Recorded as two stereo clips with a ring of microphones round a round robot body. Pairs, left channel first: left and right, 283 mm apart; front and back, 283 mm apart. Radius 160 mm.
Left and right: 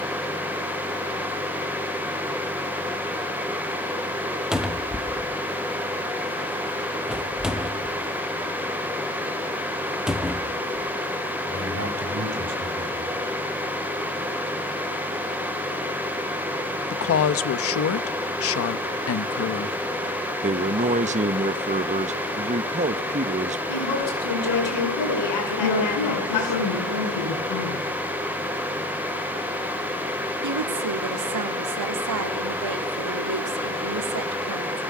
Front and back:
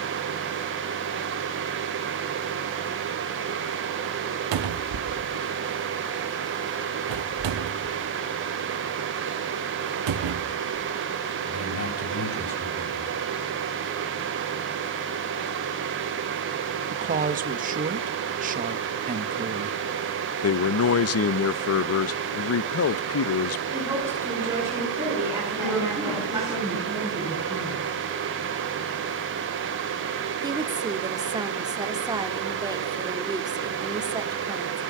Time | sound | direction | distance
4.5 | a cupboard door | straight behind | 1.0 m
11.5 | a man speaking | 40° right | 7.5 m
16.9 | a woman speaking | 120° left | 1.1 m
20.4 | a man speaking | 30° right | 0.6 m
23.7 | a woman speaking | 100° left | 9 m
25.6 | a woman speaking | 90° left | 7 m
30.4 | a woman speaking | 105° right | 2 m